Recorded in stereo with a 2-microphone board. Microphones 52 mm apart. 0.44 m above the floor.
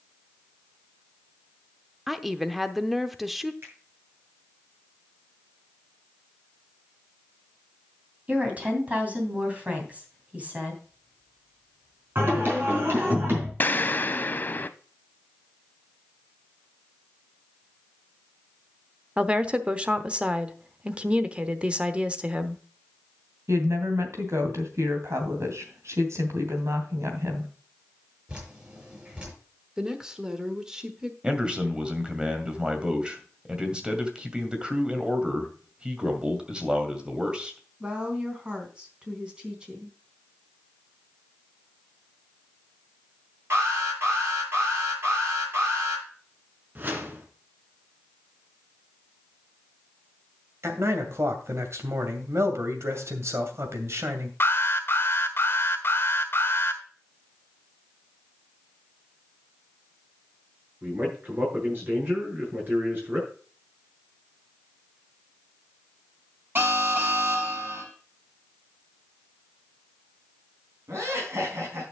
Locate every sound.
2.1 s a woman speaking: 5° right (ahead or behind), 0.8 m
3.6 s a finger snap: 45° right (ahead or behind), 6.5 m
8.3 s a woman speaking: 30° right (ahead or behind), 3 m
12.2 s singing: 45° right (ahead or behind), 4.5 m
13.6 s an explosion: 40° left (ahead or behind), 0.5 m
19.2 s a woman speaking: 25° right (ahead or behind), 0.8 m
23.5 s a woman speaking: 70° right (ahead or behind), 2.5 m
28.3 s dripping: 20° right (ahead or behind), 7 m
29.8 s a woman speaking: 15° right (ahead or behind), 1.4 m
31.2 s a man speaking: 15° right (ahead or behind), 2.5 m
37.8 s a woman speaking: 20° right (ahead or behind), 3.5 m
43.5 s an alarm: 55° right (ahead or behind), 7.5 m
46.8 s a whoosh: 40° right (ahead or behind), 2 m
50.6 s a man speaking: 65° right (ahead or behind), 2.5 m
54.4 s an alarm: 50° left (ahead or behind), 1.4 m
60.8 s a man speaking: 40° right (ahead or behind), 7 m
66.5 s an alarm: 45° right (ahead or behind), 4 m
70.9 s laughter: 60° right (ahead or behind), 5 m